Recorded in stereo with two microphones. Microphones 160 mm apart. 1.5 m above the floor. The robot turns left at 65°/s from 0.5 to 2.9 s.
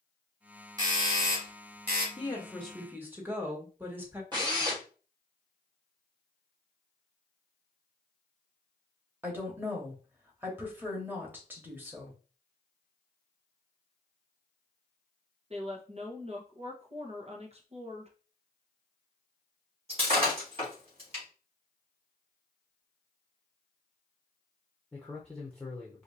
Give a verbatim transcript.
He at first refused to go, but his pep I don't know. I prefer not to do so. They left no nook or corner unexplored. They corrupted him thoroughly.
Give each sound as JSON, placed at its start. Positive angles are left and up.
{"t": 0.8, "sound": "a doorbell", "azimuth_deg": -25, "distance_m": 1.7}
{"t": 2.2, "sound": "a woman speaking", "azimuth_deg": 35, "distance_m": 1.2}
{"t": 4.3, "sound": "a drill", "side_deg": -30, "distance_m": 2.0}
{"t": 9.2, "sound": "a woman speaking", "side_deg": -15, "distance_m": 1.3}
{"t": 15.5, "sound": "a woman speaking", "side_deg": -40, "distance_m": 1.0}
{"t": 19.9, "sound": "breaking glass", "side_deg": -40, "distance_m": 2.5}
{"t": 24.9, "sound": "a man speaking", "side_deg": 5, "distance_m": 0.7}